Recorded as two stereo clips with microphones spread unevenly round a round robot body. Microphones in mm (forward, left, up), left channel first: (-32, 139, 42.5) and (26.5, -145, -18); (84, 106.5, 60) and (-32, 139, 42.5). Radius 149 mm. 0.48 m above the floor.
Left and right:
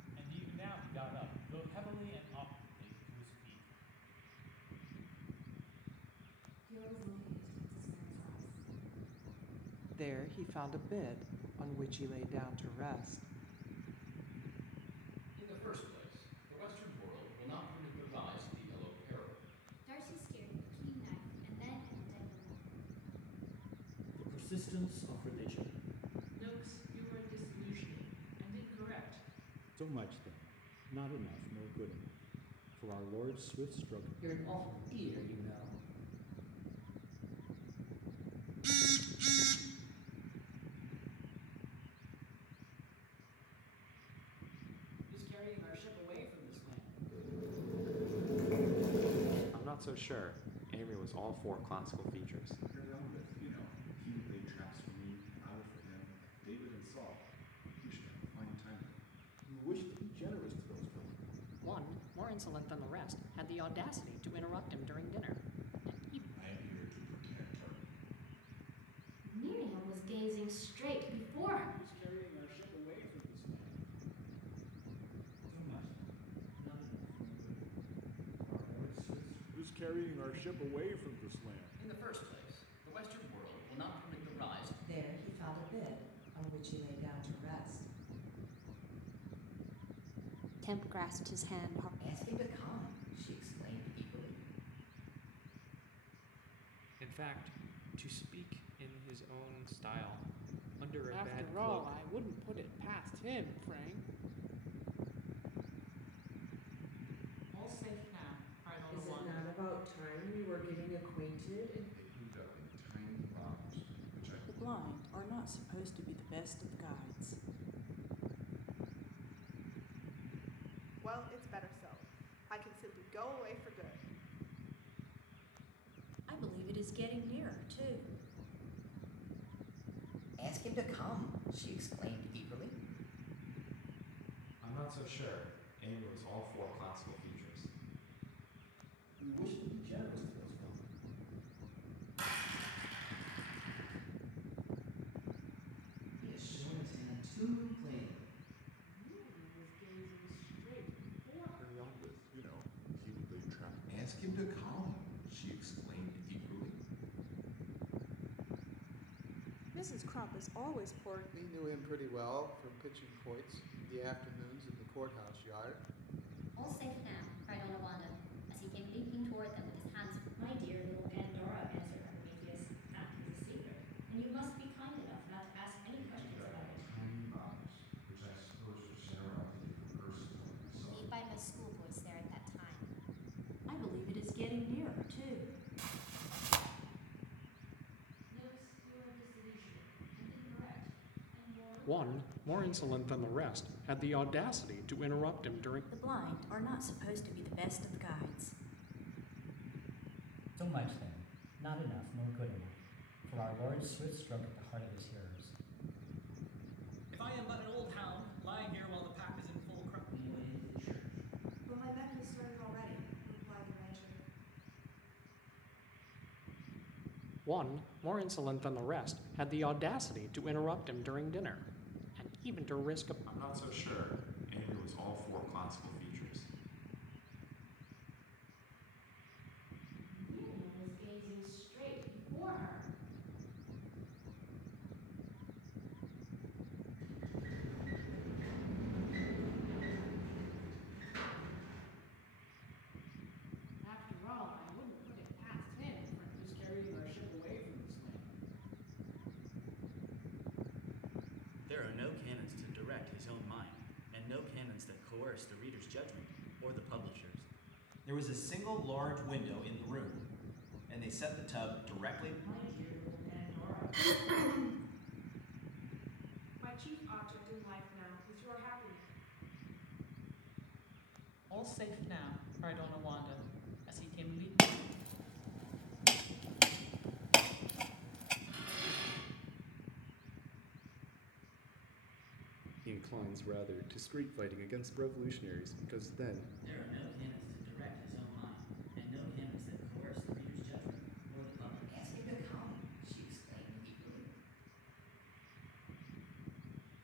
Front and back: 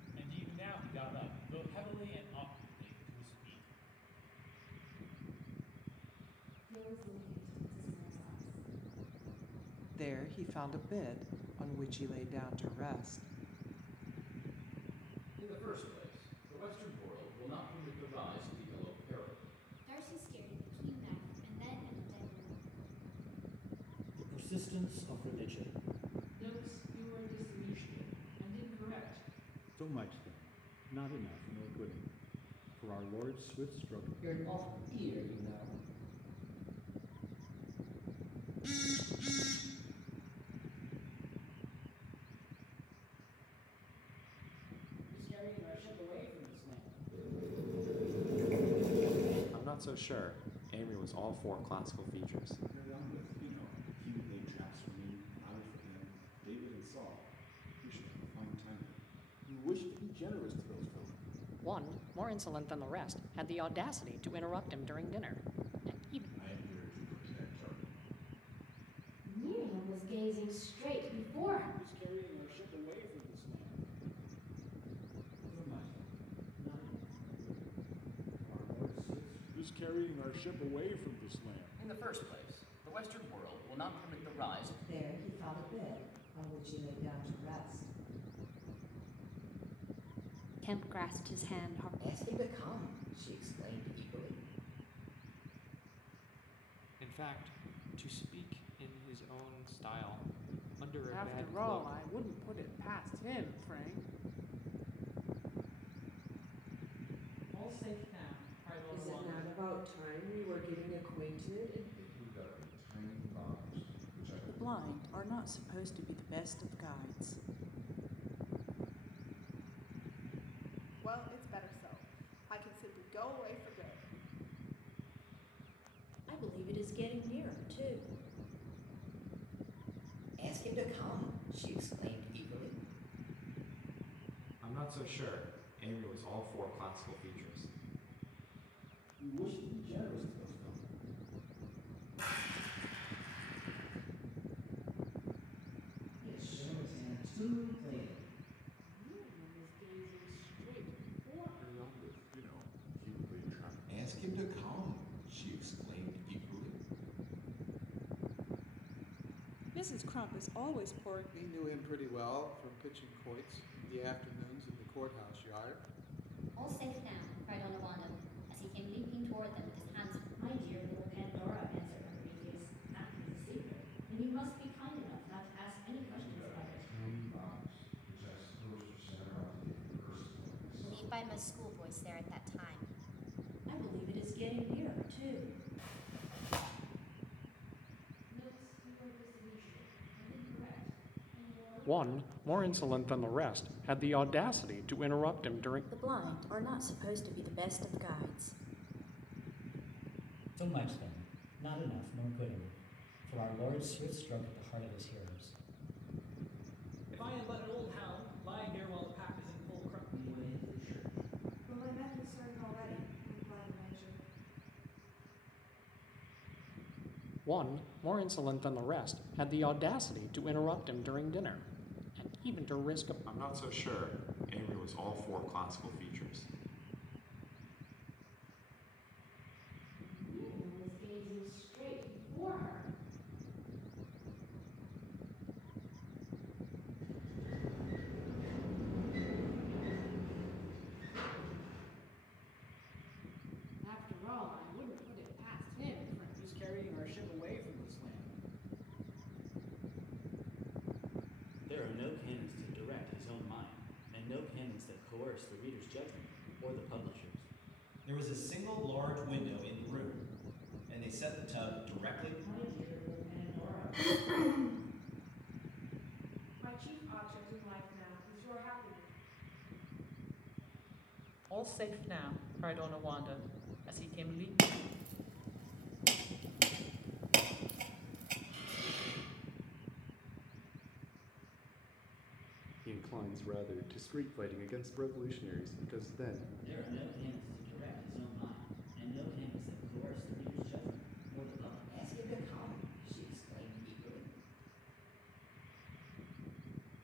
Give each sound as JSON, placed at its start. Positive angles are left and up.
{"t": 0.2, "sound": "a man speaking", "azimuth_deg": 0, "distance_m": 2.5}
{"t": 6.7, "sound": "a woman speaking", "azimuth_deg": -130, "distance_m": 4.5}
{"t": 9.9, "sound": "a woman speaking", "azimuth_deg": -110, "distance_m": 0.7}
{"t": 15.4, "sound": "a man speaking", "azimuth_deg": -90, "distance_m": 7.5}
{"t": 19.9, "sound": "a woman speaking", "azimuth_deg": 160, "distance_m": 5.0}
{"t": 24.2, "sound": "a man speaking", "azimuth_deg": 155, "distance_m": 5.5}
{"t": 26.4, "sound": "a woman speaking", "azimuth_deg": -135, "distance_m": 7.5}
{"t": 29.8, "sound": "a man speaking", "azimuth_deg": -100, "distance_m": 0.8}
{"t": 34.2, "sound": "a man speaking", "azimuth_deg": -145, "distance_m": 5.5}
{"t": 38.6, "sound": "a phone buzzing", "azimuth_deg": -105, "distance_m": 1.2}
{"t": 45.1, "sound": "a man speaking", "azimuth_deg": -95, "distance_m": 4.5}
{"t": 47.1, "sound": "boiling", "azimuth_deg": 180, "distance_m": 4.0}
{"t": 49.5, "sound": "a man speaking", "azimuth_deg": -5, "distance_m": 0.8}
{"t": 52.7, "sound": "a man speaking", "azimuth_deg": 140, "distance_m": 6.5}
{"t": 59.5, "sound": "a man speaking", "azimuth_deg": 35, "distance_m": 1.7}
{"t": 61.6, "sound": "a man speaking", "azimuth_deg": 95, "distance_m": 0.8}
{"t": 66.4, "sound": "a man speaking", "azimuth_deg": -100, "distance_m": 7.0}
{"t": 69.2, "sound": "a woman speaking", "azimuth_deg": -130, "distance_m": 4.0}
{"t": 71.8, "sound": "a man speaking", "azimuth_deg": 140, "distance_m": 7.0}
{"t": 75.5, "sound": "a man speaking", "azimuth_deg": -70, "distance_m": 9.5}
{"t": 79.5, "sound": "a man speaking", "azimuth_deg": -25, "distance_m": 1.0}
{"t": 81.8, "sound": "a man speaking", "azimuth_deg": 55, "distance_m": 3.5}
{"t": 84.8, "sound": "a woman speaking", "azimuth_deg": -115, "distance_m": 6.0}
{"t": 90.6, "sound": "a woman speaking", "azimuth_deg": -95, "distance_m": 0.7}
{"t": 92.0, "sound": "a man speaking", "azimuth_deg": 115, "distance_m": 2.0}
{"t": 97.0, "sound": "a man speaking", "azimuth_deg": -45, "distance_m": 0.9}
{"t": 101.1, "sound": "a woman speaking", "azimuth_deg": -75, "distance_m": 0.8}
{"t": 107.5, "sound": "a woman speaking", "azimuth_deg": -105, "distance_m": 4.5}
{"t": 108.9, "sound": "a woman speaking", "azimuth_deg": 160, "distance_m": 2.0}
{"t": 111.9, "sound": "a man speaking", "azimuth_deg": -130, "distance_m": 3.0}
{"t": 114.5, "sound": "a woman speaking", "azimuth_deg": 20, "distance_m": 1.2}
{"t": 121.0, "sound": "a woman speaking", "azimuth_deg": -10, "distance_m": 1.4}
{"t": 126.3, "sound": "a woman speaking", "azimuth_deg": -45, "distance_m": 1.6}
{"t": 130.4, "sound": "a man speaking", "azimuth_deg": -175, "distance_m": 2.5}
{"t": 134.6, "sound": "a man speaking", "azimuth_deg": 85, "distance_m": 4.0}
{"t": 139.2, "sound": "a man speaking", "azimuth_deg": -80, "distance_m": 7.5}
{"t": 142.2, "sound": "a rattle", "azimuth_deg": -90, "distance_m": 8.0}
{"t": 146.2, "sound": "a man speaking", "azimuth_deg": -115, "distance_m": 4.0}
{"t": 148.8, "sound": "a woman speaking", "azimuth_deg": 145, "distance_m": 6.0}
{"t": 151.6, "sound": "a man speaking", "azimuth_deg": -140, "distance_m": 1.8}
{"t": 153.9, "sound": "a man speaking", "azimuth_deg": 145, "distance_m": 4.0}
{"t": 159.8, "sound": "a woman speaking", "azimuth_deg": 15, "distance_m": 0.9}
{"t": 161.3, "sound": "a man speaking", "azimuth_deg": -20, "distance_m": 1.3}
{"t": 166.6, "sound": "a woman speaking", "azimuth_deg": 160, "distance_m": 4.0}
{"t": 170.4, "sound": "a woman speaking", "azimuth_deg": -115, "distance_m": 8.5}
{"t": 176.0, "sound": "a man speaking", "azimuth_deg": -65, "distance_m": 5.5}
{"t": 180.8, "sound": "a woman speaking", "azimuth_deg": 80, "distance_m": 2.5}
{"t": 183.7, "sound": "a woman speaking", "azimuth_deg": -170, "distance_m": 3.5}
{"t": 185.8, "sound": "tearing paper", "azimuth_deg": -100, "distance_m": 0.9}
{"t": 188.3, "sound": "a woman speaking", "azimuth_deg": -100, "distance_m": 5.0}
{"t": 191.9, "sound": "a man speaking", "azimuth_deg": 65, "distance_m": 0.7}
{"t": 195.9, "sound": "a woman speaking", "azimuth_deg": 115, "distance_m": 1.9}
{"t": 200.6, "sound": "a man speaking", "azimuth_deg": 0, "distance_m": 2.5}
{"t": 207.1, "sound": "a man speaking", "azimuth_deg": -120, "distance_m": 2.5}
{"t": 210.1, "sound": "a man speaking", "azimuth_deg": -75, "distance_m": 8.5}
{"t": 211.7, "sound": "a woman speaking", "azimuth_deg": -95, "distance_m": 6.5}
{"t": 217.5, "sound": "a man speaking", "azimuth_deg": -10, "distance_m": 0.7}
{"t": 223.3, "sound": "a man speaking", "azimuth_deg": 65, "distance_m": 4.0}
{"t": 230.1, "sound": "a woman speaking", "azimuth_deg": -90, "distance_m": 6.5}
{"t": 237.0, "sound": "a sliding door", "azimuth_deg": -125, "distance_m": 8.5}
{"t": 243.8, "sound": "a woman speaking", "azimuth_deg": 125, "distance_m": 5.5}
{"t": 246.4, "sound": "a man speaking", "azimuth_deg": 55, "distance_m": 3.5}
{"t": 251.6, "sound": "a man speaking", "azimuth_deg": -65, "distance_m": 1.7}
{"t": 258.1, "sound": "a man speaking", "azimuth_deg": -175, "distance_m": 3.5}
{"t": 262.4, "sound": "a woman speaking", "azimuth_deg": -105, "distance_m": 4.5}
{"t": 263.9, "sound": "throat clearing", "azimuth_deg": -105, "distance_m": 1.6}
{"t": 266.6, "sound": "a woman speaking", "azimuth_deg": -150, "distance_m": 5.5}
{"t": 271.5, "sound": "a woman speaking", "azimuth_deg": 90, "distance_m": 2.5}
{"t": 274.6, "sound": "chopping", "azimuth_deg": -175, "distance_m": 0.5}
{"t": 278.5, "sound": "dishes clattering", "azimuth_deg": -160, "distance_m": 2.0}
{"t": 282.9, "sound": "a man speaking", "azimuth_deg": -110, "distance_m": 1.1}
{"t": 286.6, "sound": "a man speaking", "azimuth_deg": -70, "distance_m": 8.0}
{"t": 291.9, "sound": "a man speaking", "azimuth_deg": -85, "distance_m": 9.5}